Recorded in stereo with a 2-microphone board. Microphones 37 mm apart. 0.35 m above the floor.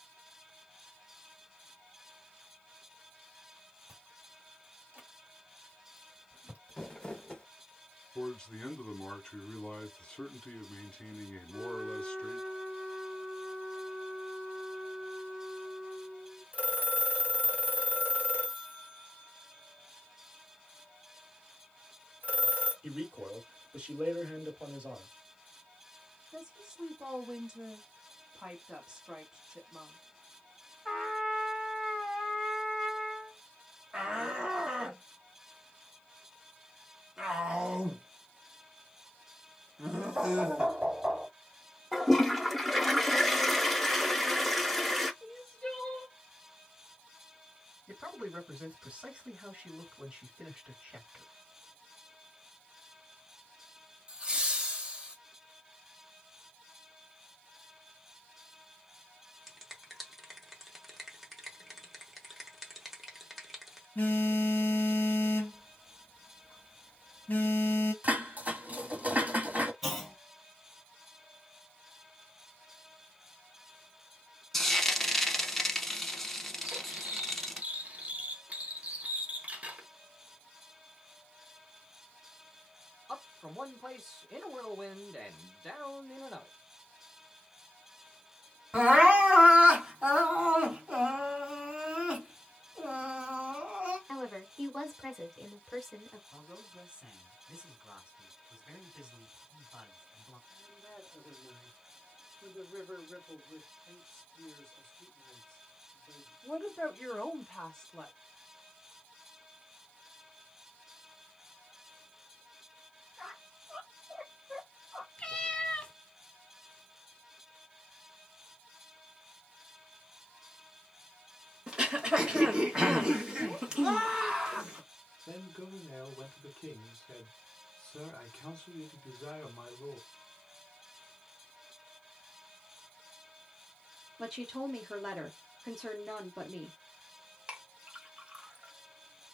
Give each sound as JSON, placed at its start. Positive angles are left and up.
{"t": 3.9, "sound": "chewing", "side_deg": -40, "distance_m": 1.5}
{"t": 6.7, "sound": "crumpling", "side_deg": 20, "distance_m": 0.7}
{"t": 8.2, "sound": "a man speaking", "side_deg": 25, "distance_m": 1.1}
{"t": 11.5, "sound": "a flute", "side_deg": -20, "distance_m": 1.8}
{"t": 16.5, "sound": "a phone ringing", "side_deg": -45, "distance_m": 1.2}
{"t": 22.8, "sound": "a man speaking", "side_deg": -30, "distance_m": 1.6}
{"t": 26.3, "sound": "a woman speaking", "side_deg": -20, "distance_m": 1.2}
{"t": 30.9, "sound": "a trumpet", "side_deg": 5, "distance_m": 1.8}
{"t": 33.9, "sound": "a shout", "side_deg": -15, "distance_m": 1.0}
{"t": 40.1, "sound": "knocking", "side_deg": -30, "distance_m": 1.8}
{"t": 41.9, "sound": "a toilet flushing", "side_deg": 0, "distance_m": 0.6}
{"t": 45.2, "sound": "crying", "side_deg": 15, "distance_m": 0.7}
{"t": 47.9, "sound": "a man speaking", "side_deg": -25, "distance_m": 2.0}
{"t": 54.1, "sound": "laughter", "side_deg": -30, "distance_m": 1.1}
{"t": 59.5, "sound": "a finger snap", "side_deg": -5, "distance_m": 1.0}
{"t": 64.0, "sound": "a phone buzzing", "side_deg": 50, "distance_m": 0.7}
{"t": 68.0, "sound": "dishes clattering", "side_deg": -45, "distance_m": 1.5}
{"t": 69.8, "sound": "a clunk", "side_deg": -5, "distance_m": 0.9}
{"t": 74.5, "sound": "frying", "side_deg": 5, "distance_m": 0.7}
{"t": 76.6, "sound": "cutlery clinking", "side_deg": -40, "distance_m": 0.8}
{"t": 83.1, "sound": "a man speaking", "side_deg": -10, "distance_m": 0.9}
{"t": 88.7, "sound": "crying", "side_deg": -25, "distance_m": 1.7}
{"t": 94.1, "sound": "a woman speaking", "side_deg": 5, "distance_m": 1.0}
{"t": 96.3, "sound": "a man speaking", "side_deg": -30, "distance_m": 2.0}
{"t": 100.5, "sound": "a man speaking", "side_deg": 10, "distance_m": 1.3}
{"t": 106.4, "sound": "a woman speaking", "side_deg": 15, "distance_m": 0.9}
{"t": 113.2, "sound": "a squeak", "side_deg": -10, "distance_m": 0.8}
{"t": 115.2, "sound": "a cat meowing", "side_deg": 30, "distance_m": 0.7}
{"t": 121.7, "sound": "throat clearing", "side_deg": -25, "distance_m": 1.0}
{"t": 123.8, "sound": "a scream", "side_deg": -10, "distance_m": 1.1}
{"t": 125.3, "sound": "a man speaking", "side_deg": 20, "distance_m": 1.3}
{"t": 134.2, "sound": "a woman speaking", "side_deg": -10, "distance_m": 0.8}
{"t": 137.5, "sound": "a clink", "side_deg": -35, "distance_m": 0.8}